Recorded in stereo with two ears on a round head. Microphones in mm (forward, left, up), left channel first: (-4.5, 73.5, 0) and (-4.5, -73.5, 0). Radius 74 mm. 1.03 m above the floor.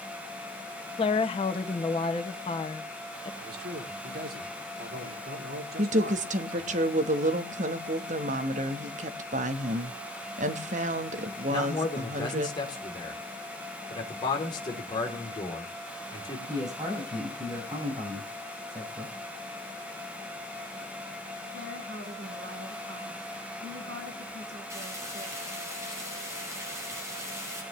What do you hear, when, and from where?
1.0 s a woman speaking: 35° left (ahead or behind), 1.5 m
3.4 s a man speaking: 65° right (ahead or behind), 2.5 m
5.8 s a woman speaking: 45° right (ahead or behind), 1.1 m
11.5 s a man speaking: 30° left (ahead or behind), 3 m
16.5 s a man speaking: 25° right (ahead or behind), 5.5 m
21.5 s a woman speaking: 80° right, 4 m
24.7 s frying: 20° right (ahead or behind), 6.5 m